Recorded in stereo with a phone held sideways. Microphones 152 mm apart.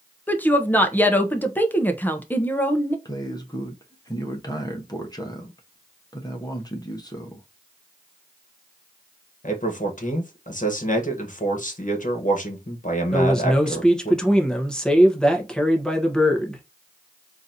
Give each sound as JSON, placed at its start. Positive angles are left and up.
{"t": 0.3, "sound": "a woman speaking", "side_deg": 10, "distance_m": 0.6}
{"t": 3.0, "sound": "a man speaking", "side_deg": 25, "distance_m": 1.0}
{"t": 9.4, "sound": "a man speaking", "side_deg": 60, "distance_m": 1.2}
{"t": 13.1, "sound": "a man speaking", "side_deg": 5, "distance_m": 1.0}